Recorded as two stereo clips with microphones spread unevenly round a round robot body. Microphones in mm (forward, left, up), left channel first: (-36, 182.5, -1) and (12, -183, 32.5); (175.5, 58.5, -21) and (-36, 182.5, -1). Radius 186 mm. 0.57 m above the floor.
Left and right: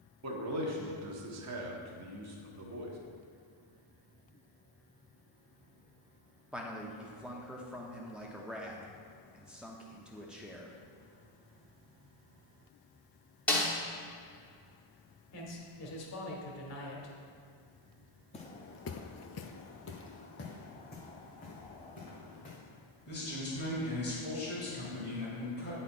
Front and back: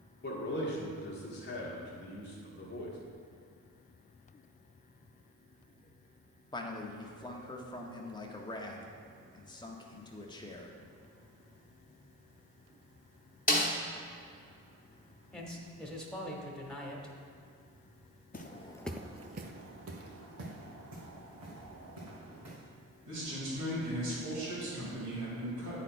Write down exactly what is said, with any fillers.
What relation does this have to the use of the voice? Finally, he flung her from him like a rag and sunk into a chair. Hence, it is folly to deny it. This gentleman and his whole ship's company have been cut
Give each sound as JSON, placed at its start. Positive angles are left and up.
{"t": 0.2, "sound": "a man speaking", "azimuth_deg": -45, "distance_m": 1.2}
{"t": 6.5, "sound": "a man speaking", "azimuth_deg": 10, "distance_m": 0.7}
{"t": 13.5, "sound": "a snare drum", "azimuth_deg": 15, "distance_m": 1.0}
{"t": 15.3, "sound": "a man speaking", "azimuth_deg": 55, "distance_m": 1.4}
{"t": 18.3, "sound": "footsteps", "azimuth_deg": 20, "distance_m": 0.9}
{"t": 23.1, "sound": "a man speaking", "azimuth_deg": 160, "distance_m": 2.5}